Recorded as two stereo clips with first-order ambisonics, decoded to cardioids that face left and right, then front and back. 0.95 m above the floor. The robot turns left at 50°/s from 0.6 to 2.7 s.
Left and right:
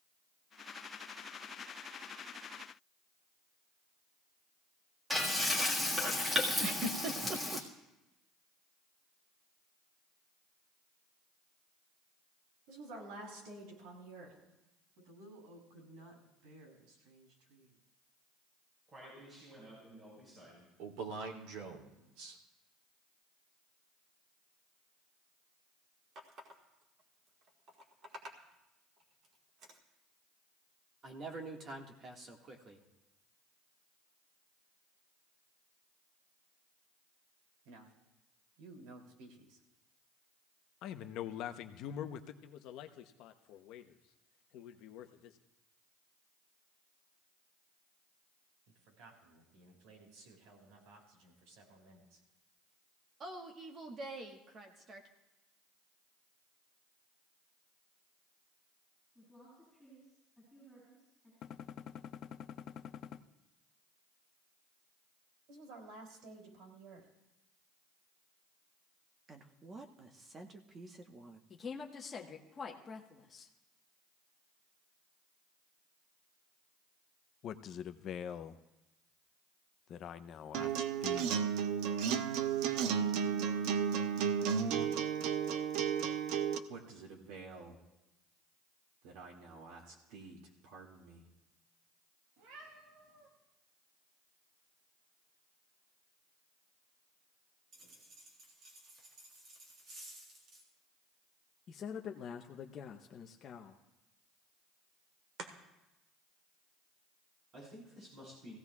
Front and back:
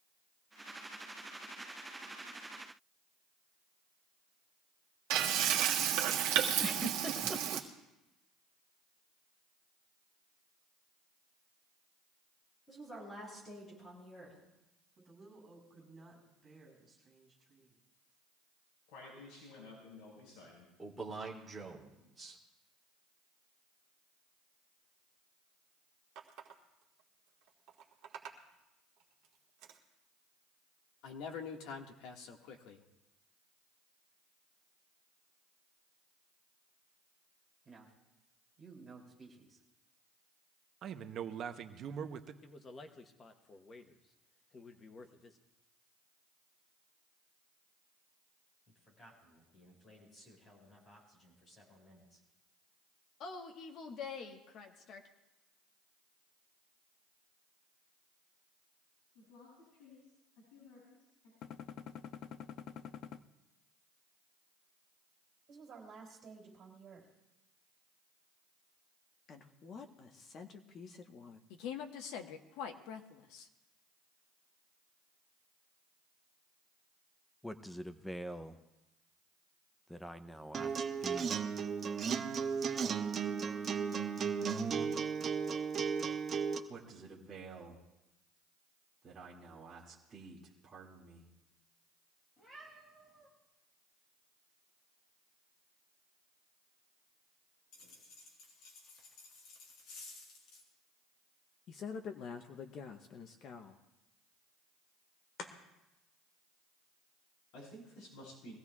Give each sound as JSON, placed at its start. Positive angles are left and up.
{"t": 5.1, "sound": "frying", "azimuth_deg": -170, "distance_m": 1.7}
{"t": 6.6, "sound": "a giggle", "azimuth_deg": -90, "distance_m": 0.8}
{"t": 12.7, "sound": "a woman speaking", "azimuth_deg": -85, "distance_m": 6.5}
{"t": 15.0, "sound": "a woman speaking", "azimuth_deg": -110, "distance_m": 7.5}
{"t": 18.9, "sound": "a man speaking", "azimuth_deg": -20, "distance_m": 5.5}
{"t": 20.8, "sound": "a man speaking", "azimuth_deg": -95, "distance_m": 3.0}
{"t": 26.1, "sound": "a running tap", "azimuth_deg": -140, "distance_m": 1.8}
{"t": 31.0, "sound": "a man speaking", "azimuth_deg": -30, "distance_m": 1.8}
{"t": 37.6, "sound": "a man speaking", "azimuth_deg": -105, "distance_m": 3.0}
{"t": 40.8, "sound": "a man speaking", "azimuth_deg": 125, "distance_m": 0.8}
{"t": 42.4, "sound": "a man speaking", "azimuth_deg": 65, "distance_m": 1.0}
{"t": 48.7, "sound": "a man speaking", "azimuth_deg": -70, "distance_m": 5.0}
{"t": 53.2, "sound": "a woman speaking", "azimuth_deg": -35, "distance_m": 1.2}
{"t": 59.1, "sound": "a woman speaking", "azimuth_deg": 0, "distance_m": 8.0}
{"t": 61.4, "sound": "a gunshot", "azimuth_deg": 45, "distance_m": 0.5}
{"t": 65.5, "sound": "a woman speaking", "azimuth_deg": -120, "distance_m": 4.5}
{"t": 69.3, "sound": "a woman speaking", "azimuth_deg": -35, "distance_m": 1.0}
{"t": 71.5, "sound": "a woman speaking", "azimuth_deg": 20, "distance_m": 1.3}
{"t": 77.4, "sound": "a man speaking", "azimuth_deg": 85, "distance_m": 0.5}
{"t": 80.5, "sound": "a guitar", "azimuth_deg": -115, "distance_m": 0.7}
{"t": 86.7, "sound": "a man speaking", "azimuth_deg": -110, "distance_m": 2.5}
{"t": 92.4, "sound": "a cat meowing", "azimuth_deg": -80, "distance_m": 3.0}
{"t": 97.7, "sound": "a dropped coin", "azimuth_deg": -35, "distance_m": 3.5}
{"t": 101.7, "sound": "a man speaking", "azimuth_deg": 40, "distance_m": 0.7}
{"t": 105.4, "sound": "chopping", "azimuth_deg": -45, "distance_m": 1.4}
{"t": 107.5, "sound": "a man speaking", "azimuth_deg": -35, "distance_m": 9.5}